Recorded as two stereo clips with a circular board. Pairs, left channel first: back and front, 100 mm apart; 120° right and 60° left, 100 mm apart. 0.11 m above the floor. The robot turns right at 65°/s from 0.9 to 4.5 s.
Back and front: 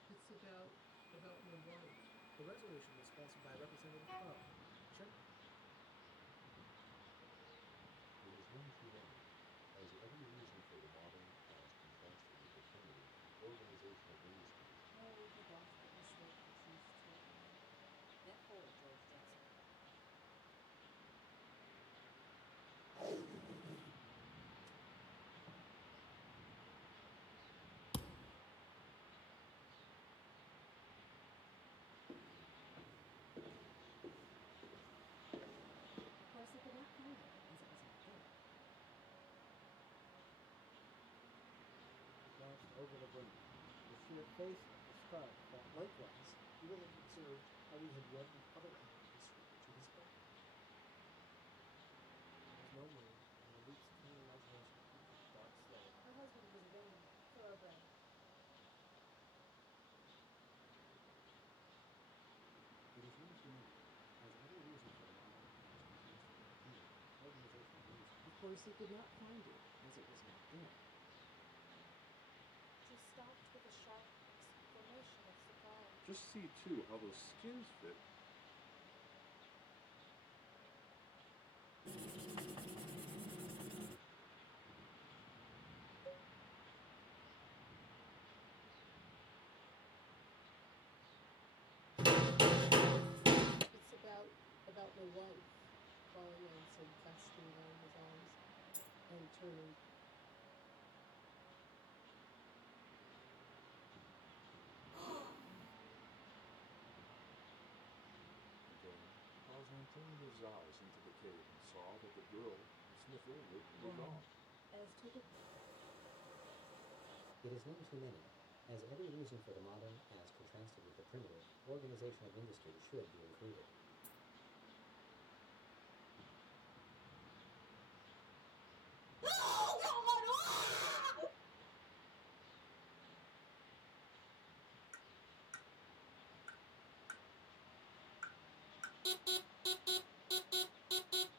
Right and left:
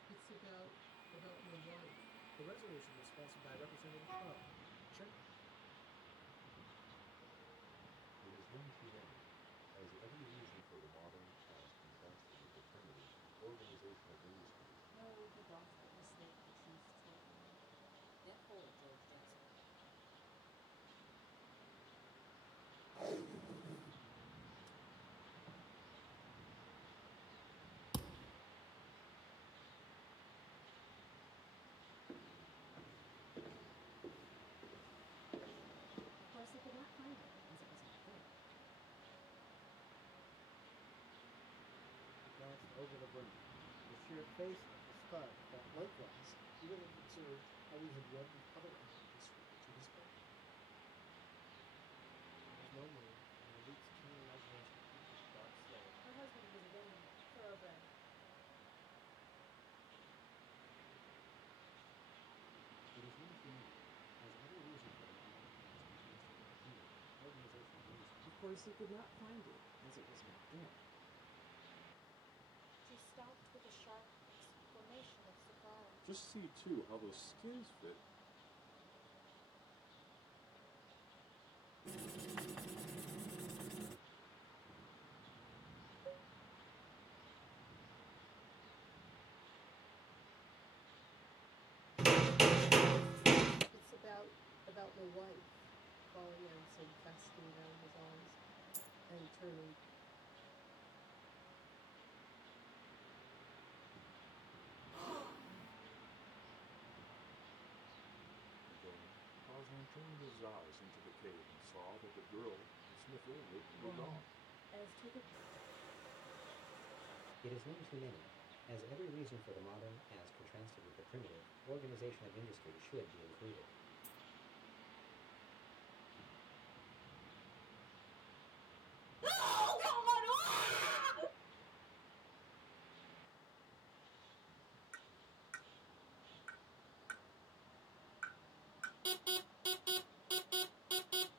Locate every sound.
0.1 s a woman speaking: 105° right, 1.6 m; by 2.0 s 30° right, 1.6 m
2.4 s a man speaking: 170° right, 1.3 m; by 5.1 s 30° right, 1.3 m
4.1 s a violin: 90° right, 3 m; by 4.5 s 60° right, 3 m
8.2 s a man speaking: 45° right, 4 m
14.9 s a woman speaking: 35° right, 4.5 m
18.2 s a man speaking: 135° right, 2.5 m
22.9 s tape being pulled: 35° right, 2 m
27.9 s a thud: 165° right, 0.8 m
32.1 s footsteps: 40° right, 5.5 m; by 36.1 s 80° right, 1.2 m
36.2 s a woman speaking: 25° right, 4 m
42.3 s a man speaking: 30° right, 5 m
45.7 s a man speaking: 135° right, 2 m
52.5 s a man speaking: 40° right, 2.5 m
56.0 s a woman speaking: 45° right, 4.5 m
63.0 s a man speaking: 65° right, 2.5 m
68.2 s a woman speaking: 20° right, 3.5 m
72.8 s a woman speaking: 40° right, 3 m
76.0 s a man speaking: 110° right, 1.6 m
81.8 s writing: 30° right, 5 m
86.0 s a cowbell: 155° left, 0.9 m
92.0 s hammering: 30° right, 1.1 m
93.7 s a woman speaking: 40° right, 4.5 m
98.7 s a dropped coin: 70° left, 0.6 m
104.9 s a gasp: 20° right, 3.5 m
108.7 s a man speaking: 35° right, 5.5 m
113.7 s a woman speaking: 45° right, 4.5 m
115.3 s crushing: 30° right, 4.5 m
117.4 s a man speaking: 40° right, 2 m
124.0 s a dropped coin: 75° right, 1.0 m
129.2 s a scream: 50° right, 3.5 m
134.9 s tapping: 50° right, 4 m
139.1 s an alarm: 50° right, 3 m